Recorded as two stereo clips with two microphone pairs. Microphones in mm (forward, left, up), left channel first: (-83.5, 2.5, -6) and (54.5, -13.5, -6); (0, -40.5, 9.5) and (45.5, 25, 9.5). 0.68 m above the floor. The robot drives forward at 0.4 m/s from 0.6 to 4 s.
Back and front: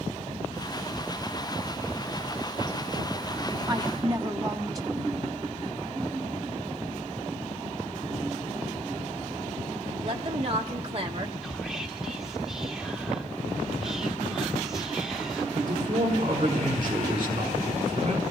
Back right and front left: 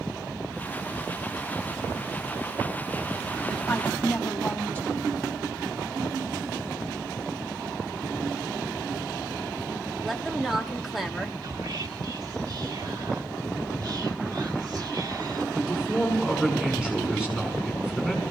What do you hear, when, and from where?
3.7 s a woman speaking: 55° right, 1.6 m; by 5.1 s 60° right, 1.5 m
10.0 s a woman speaking: 35° right, 1.6 m
11.4 s whispering: 80° left, 1.7 m
15.6 s a man speaking: 25° right, 6 m